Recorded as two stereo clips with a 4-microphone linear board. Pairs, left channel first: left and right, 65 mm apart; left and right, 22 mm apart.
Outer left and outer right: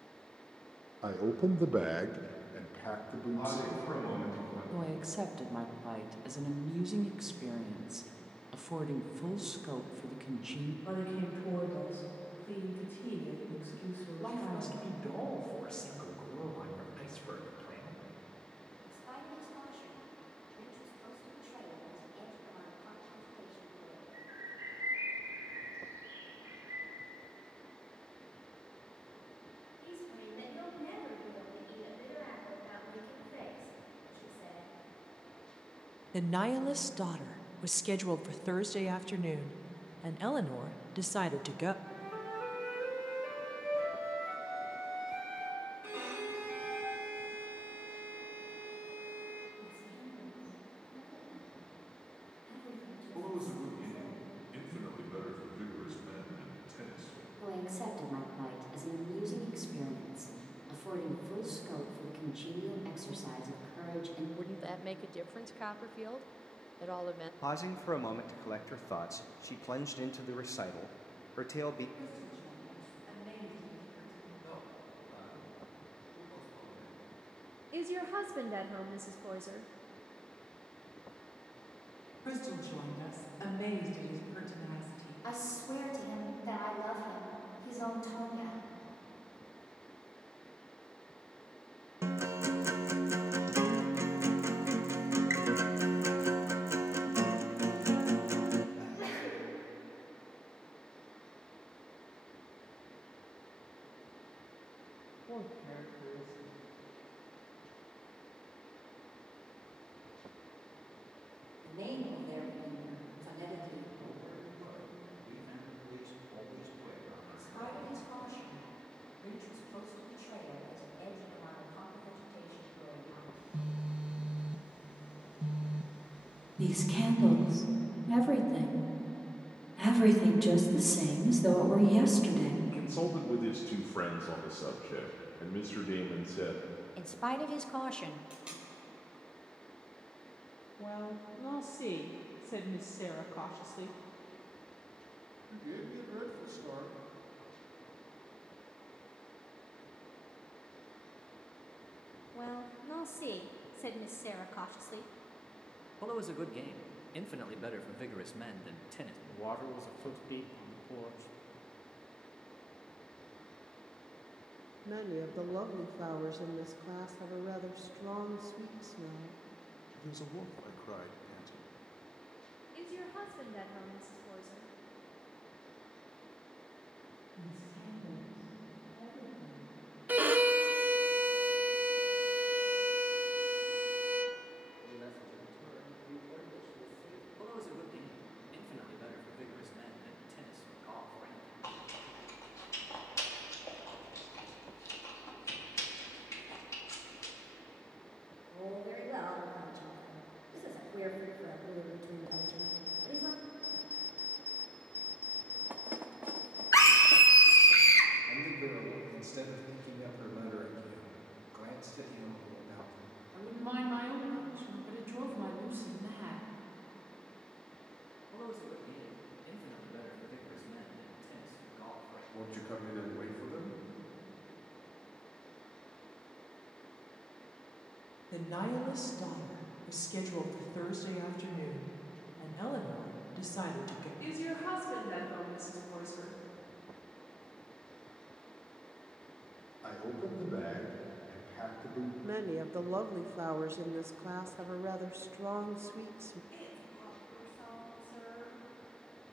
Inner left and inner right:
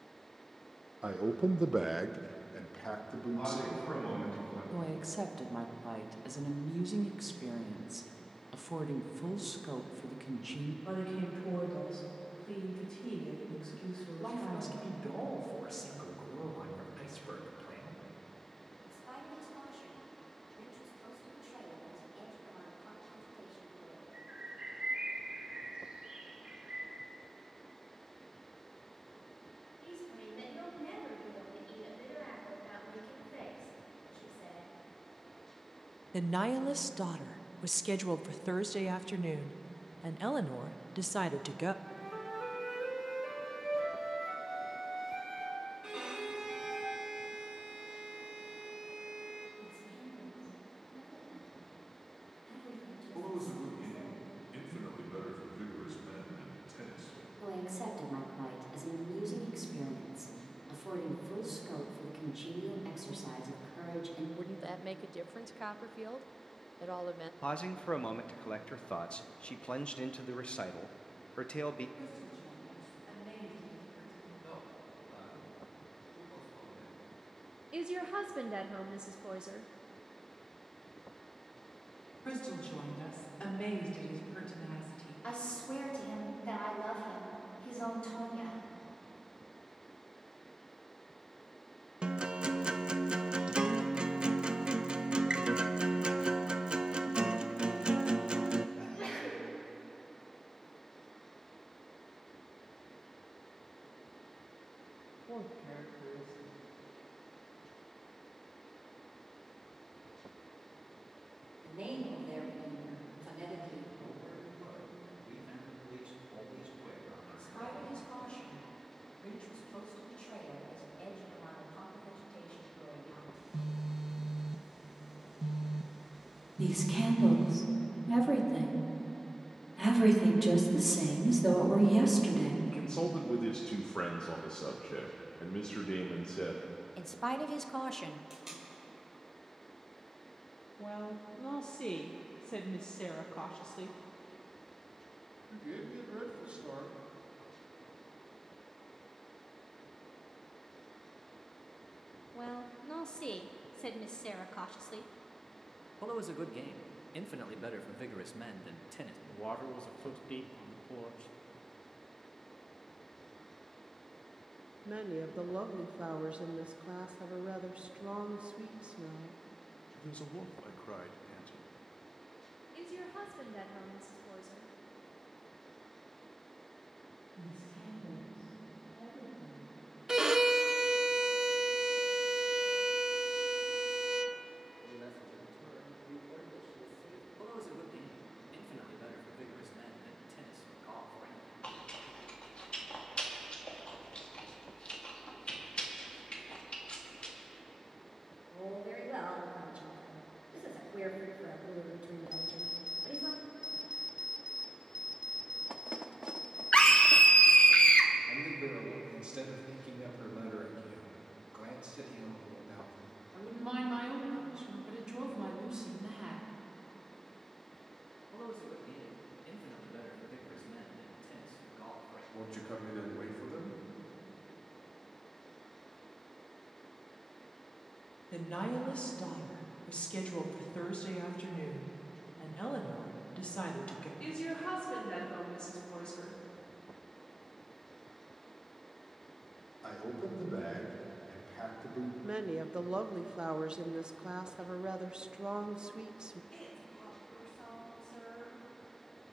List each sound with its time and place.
1.0 s a man speaking: 80° right, 0.7 m; by 4.3 s 40° left (ahead or behind), 2.5 m
3.4 s a man speaking: 85° left, 6.5 m
4.7 s a woman speaking: 5° right (ahead or behind), 1.0 m
10.8 s a woman speaking: 35° left (ahead or behind), 5 m
14.2 s a man speaking: 10° left (ahead or behind), 3.5 m
18.8 s a woman speaking: 15° right (ahead or behind), 4.5 m
24.1 s a bird: 55° right (ahead or behind), 2.0 m
29.8 s a woman speaking: 40° left (ahead or behind), 4 m
36.1 s a woman speaking: 5° left (ahead or behind), 0.5 m
41.8 s a flute: 10° right (ahead or behind), 2.5 m
45.8 s a violin: 35° right (ahead or behind), 2.0 m
49.6 s a woman speaking: 30° left (ahead or behind), 7 m
53.1 s a man speaking: 10° right (ahead or behind), 2.5 m
57.4 s a woman speaking: 10° right (ahead or behind), 3 m
64.4 s a woman speaking: 5° left (ahead or behind), 0.5 m
67.4 s a man speaking: 60° left (ahead or behind), 0.7 m
72.0 s a woman speaking: 5° right (ahead or behind), 3.5 m
74.4 s a man speaking: 65° left (ahead or behind), 5 m
77.7 s a woman speaking: 40° right (ahead or behind), 0.5 m
82.2 s a woman speaking: 60° left (ahead or behind), 3.5 m
85.2 s a woman speaking: 70° left (ahead or behind), 3 m
92.0 s a guitar: 45° right (ahead or behind), 0.6 m
98.8 s a sneeze: 60° left (ahead or behind), 6 m
105.3 s a man speaking: 60° left (ahead or behind), 1.2 m
111.6 s a woman speaking: 85° right, 4.5 m
114.0 s a man speaking: 75° right (ahead or behind), 3 m
117.3 s a woman speaking: 65° left (ahead or behind), 6 m
123.3 s a phone buzzing: 20° right (ahead or behind), 0.7 m
126.6 s a woman speaking: centre (ahead or behind), 3 m
132.6 s a man speaking: 40° left (ahead or behind), 1.0 m
137.0 s a woman speaking: 15° left (ahead or behind), 0.8 m
138.3 s tape being pulled: 15° right (ahead or behind), 4.5 m
140.8 s a woman speaking: 50° left (ahead or behind), 0.8 m
145.5 s a man speaking: 70° right (ahead or behind), 2 m
152.3 s a woman speaking: 40° left (ahead or behind), 0.7 m
156.0 s a man speaking: 10° left (ahead or behind), 0.9 m
159.3 s a man speaking: 50° left (ahead or behind), 1.0 m
164.8 s a woman speaking: 65° right (ahead or behind), 0.7 m
170.0 s a man speaking: 80° left, 0.9 m
172.7 s a woman speaking: 15° left (ahead or behind), 1.0 m
177.4 s a woman speaking: 75° left (ahead or behind), 5 m
180.1 s a violin: 30° right (ahead or behind), 0.5 m
184.8 s a man speaking: 10° right (ahead or behind), 4 m
187.4 s a man speaking: 5° right (ahead or behind), 3 m
191.6 s chewing: 55° left (ahead or behind), 2 m
198.5 s a woman speaking: 85° right, 3.5 m
202.3 s an alarm clock: 30° right (ahead or behind), 0.8 m
206.7 s a scream: 60° left (ahead or behind), 1.3 m
208.3 s a man speaking: 60° right (ahead or behind), 2.5 m
213.3 s a woman speaking: 35° right (ahead or behind), 3 m
218.3 s a man speaking: 60° left (ahead or behind), 2 m
222.3 s a man speaking: 30° left (ahead or behind), 2.5 m
228.3 s a woman speaking: 80° left, 2.0 m
234.2 s a woman speaking: 50° left (ahead or behind), 4 m
239.8 s a man speaking: 20° left (ahead or behind), 3 m
242.2 s a woman speaking: 40° right (ahead or behind), 0.7 m
246.5 s a woman speaking: 35° left (ahead or behind), 3 m